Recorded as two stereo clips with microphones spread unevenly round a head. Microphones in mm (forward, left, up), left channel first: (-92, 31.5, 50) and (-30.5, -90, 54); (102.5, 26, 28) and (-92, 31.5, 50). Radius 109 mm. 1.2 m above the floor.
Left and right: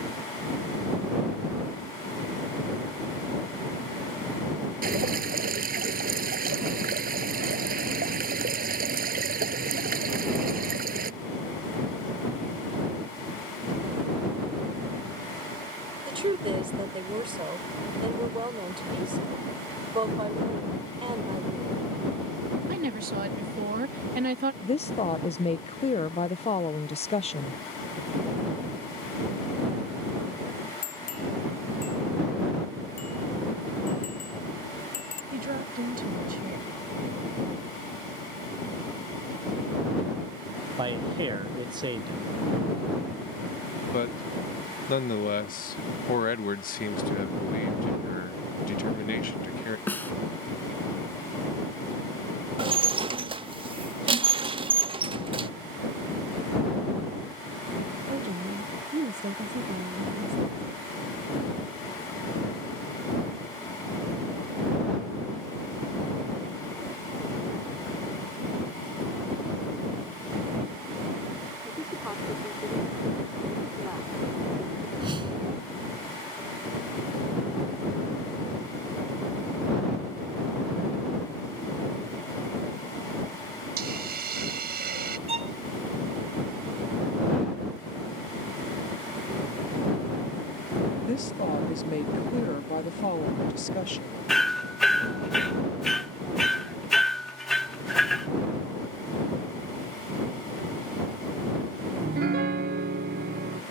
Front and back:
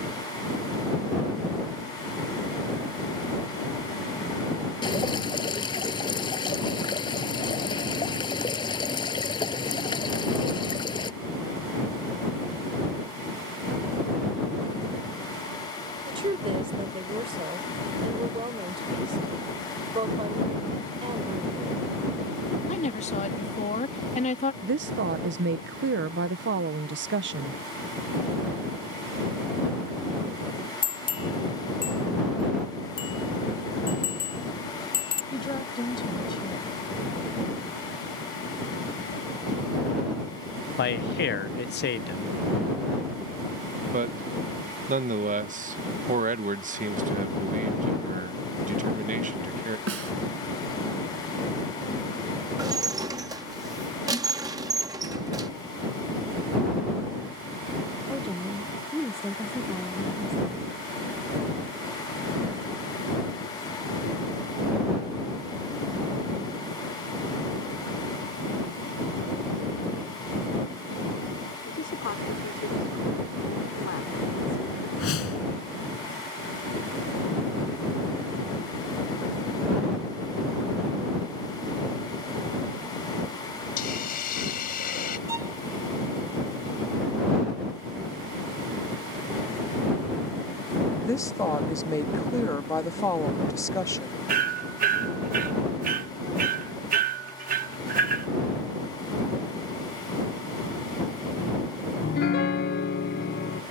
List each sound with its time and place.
4.8 s dripping: 70° right
16.1 s a woman speaking: 115° right
22.7 s a woman speaking: 60° right
24.6 s a woman speaking: 155° left
30.8 s a bell: 65° left
35.3 s a woman speaking: 70° right
40.8 s a man speaking: 5° right
43.9 s a man speaking: 125° left
49.9 s a snare drum: 170° right
52.6 s dishes clattering: 110° right
58.1 s a woman speaking: 85° right
71.7 s a woman speaking: 25° left
75.0 s a whoosh: 5° left
83.8 s a hiss: 55° right
85.3 s a violin: 105° right
91.0 s a woman speaking: 75° left
94.3 s hammering: 155° right
102.0 s a piano: 45° right